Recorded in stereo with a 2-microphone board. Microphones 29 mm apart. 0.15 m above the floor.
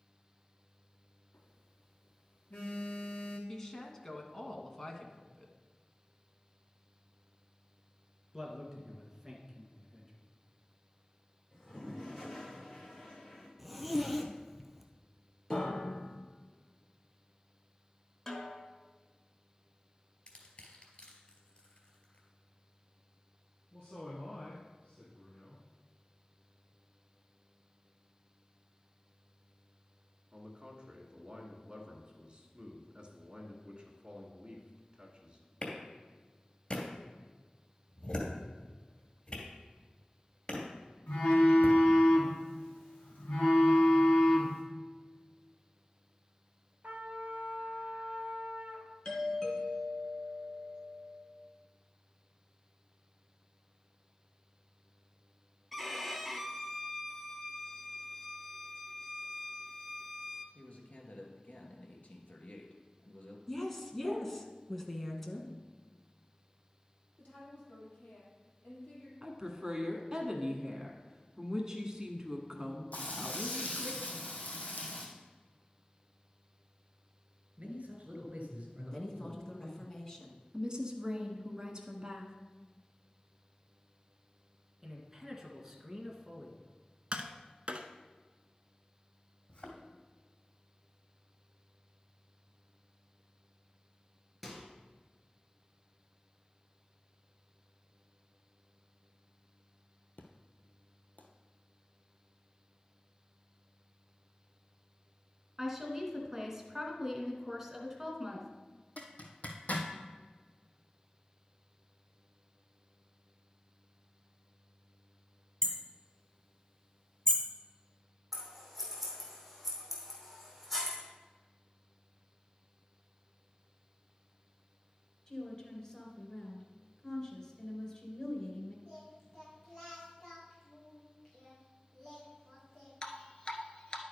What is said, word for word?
He shan't go at all if I can help it. Blood looked at him with a faint Well, so am I, said Bruno. On the contrary, the line of Leverance was smooth, as the line at which a falling leaf touches. He was a candidate again in eighteen thirty-eight and was ill. Yes, yes, was the answer. The titles go with care and figure. I prefer your ebony hair, from which you seem to have combed out of secret. Many such little places are the many thought of the Reformation. A Missus Vrain who writes from Bath. An impenetrable screen of foliage. I shall leave the place probably in the course of a twelvemonth. Sheila turned softly round, conscious in a most humiliating manner.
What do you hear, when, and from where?
1.3 s a phone buzzing: 85° left, 2.5 m
3.5 s a woman speaking: 20° left (ahead or behind), 1.1 m
8.3 s a man speaking: 5° right (ahead or behind), 1.9 m
11.5 s a toilet flushing: 20° left (ahead or behind), 4 m
13.6 s a zipper: 5° right (ahead or behind), 1.0 m
15.5 s a piano: 25° left (ahead or behind), 2.5 m
18.3 s a snare drum: 15° left (ahead or behind), 1.9 m
20.3 s crushing: 45° left (ahead or behind), 3 m
23.7 s a man speaking: 25° left (ahead or behind), 2.5 m
30.3 s a man speaking: 30° right (ahead or behind), 1.8 m
35.6 s a clap: 40° left (ahead or behind), 2.5 m
41.1 s a phone buzzing: 60° left (ahead or behind), 3 m
46.8 s a trumpet: 60° right (ahead or behind), 2.0 m
49.0 s a doorbell: 25° left (ahead or behind), 2 m
55.7 s a violin: centre (ahead or behind), 0.7 m
60.5 s a man speaking: 60° left (ahead or behind), 2 m
63.5 s a woman speaking: 10° left (ahead or behind), 1.2 m
67.2 s a woman speaking: 55° left (ahead or behind), 3.5 m
69.2 s a woman speaking: 20° right (ahead or behind), 1.1 m
72.9 s frying: 55° left (ahead or behind), 2.5 m
77.6 s a man speaking: 55° right (ahead or behind), 2 m
78.9 s a woman speaking: 25° left (ahead or behind), 1.4 m
80.5 s a woman speaking: 25° right (ahead or behind), 1.1 m
84.8 s a man speaking: 15° right (ahead or behind), 1.7 m
87.1 s tapping: 45° right (ahead or behind), 0.7 m
89.5 s a thud: 50° left (ahead or behind), 2.5 m
94.4 s a microwave: 5° left (ahead or behind), 1.7 m
100.2 s an explosion: 70° left (ahead or behind), 1.0 m
105.6 s a woman speaking: 10° right (ahead or behind), 1.4 m
109.0 s a zipper: 55° left (ahead or behind), 1.4 m
115.6 s hammering: 30° left (ahead or behind), 1.8 m
118.3 s scissors: centre (ahead or behind), 3 m
125.3 s a woman speaking: 35° left (ahead or behind), 2 m
128.8 s singing: 25° left (ahead or behind), 4 m
133.0 s dripping: 25° left (ahead or behind), 1.1 m